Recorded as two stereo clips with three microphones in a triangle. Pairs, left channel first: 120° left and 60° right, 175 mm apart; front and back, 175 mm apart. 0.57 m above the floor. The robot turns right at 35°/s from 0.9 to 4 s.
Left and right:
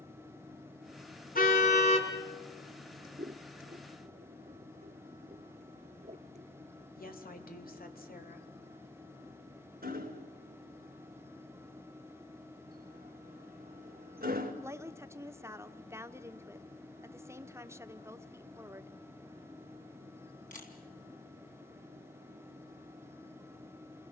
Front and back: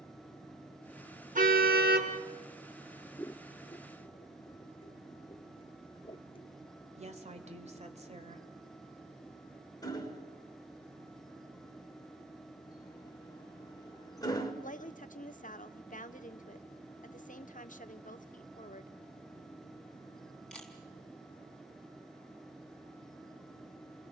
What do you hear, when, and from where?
1.4 s a car horn: 145° left, 2.5 m; by 2.1 s 175° left, 2.5 m
3.2 s scissors: 75° right, 0.6 m; by 6.8 s 45° right, 0.6 m
7.0 s a woman speaking: 135° left, 2.5 m
9.8 s hammering: 65° right, 1.9 m
14.6 s a woman speaking: 10° left, 1.0 m
20.5 s a camera shutter: 85° left, 3.5 m